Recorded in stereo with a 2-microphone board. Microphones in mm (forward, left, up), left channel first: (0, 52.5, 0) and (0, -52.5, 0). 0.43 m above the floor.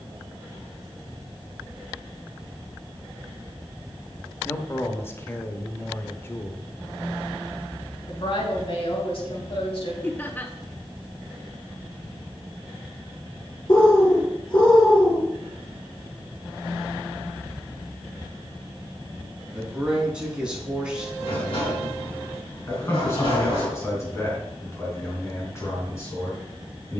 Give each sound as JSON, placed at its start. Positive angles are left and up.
{"t": 4.5, "sound": "a man speaking", "side_deg": 20, "distance_m": 1.1}
{"t": 8.1, "sound": "a woman speaking", "side_deg": 60, "distance_m": 3.0}
{"t": 10.0, "sound": "laughter", "side_deg": 15, "distance_m": 0.8}
{"t": 13.7, "sound": "a bird", "side_deg": 50, "distance_m": 2.5}
{"t": 19.6, "sound": "a man speaking", "side_deg": -10, "distance_m": 3.5}
{"t": 21.2, "sound": "a sliding door", "side_deg": 60, "distance_m": 4.0}
{"t": 22.7, "sound": "a man speaking", "side_deg": 25, "distance_m": 4.5}